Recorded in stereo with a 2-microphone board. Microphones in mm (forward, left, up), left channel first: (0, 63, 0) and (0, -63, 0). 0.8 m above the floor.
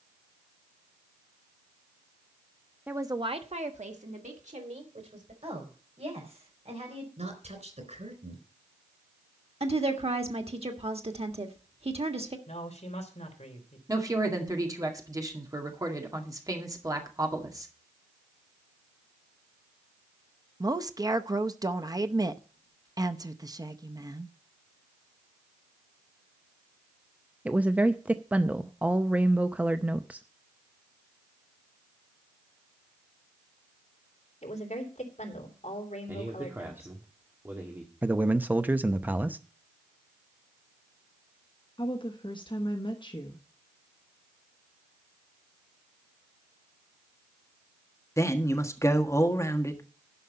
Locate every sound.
2.9 s a woman speaking: 10° right (ahead or behind), 1.0 m; by 5.3 s 70° right (ahead or behind), 4 m
5.4 s a woman speaking: 55° right (ahead or behind), 4.5 m
7.2 s a woman speaking: 65° right (ahead or behind), 3.5 m
9.6 s a woman speaking: 55° right (ahead or behind), 1.6 m
12.5 s a man speaking: 65° left (ahead or behind), 3 m
13.9 s a woman speaking: 30° right (ahead or behind), 2.0 m
20.6 s a woman speaking: 30° right (ahead or behind), 0.7 m
27.4 s a woman speaking: 10° right (ahead or behind), 0.5 m
34.4 s a woman speaking: 65° left (ahead or behind), 3 m
36.1 s a man speaking: 20° right (ahead or behind), 1.7 m
38.0 s a man speaking: 15° right (ahead or behind), 0.8 m
41.8 s a woman speaking: 40° left (ahead or behind), 1.3 m
48.2 s a man speaking: 25° left (ahead or behind), 1.4 m